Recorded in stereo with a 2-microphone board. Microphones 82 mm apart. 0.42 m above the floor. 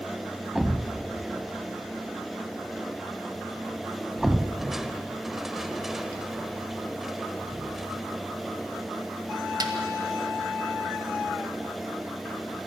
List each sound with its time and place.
0.6 s a thud: 5° right (ahead or behind), 1.0 m
4.6 s crushing: 5° right (ahead or behind), 1.1 m
9.6 s a snare drum: 60° right (ahead or behind), 1.7 m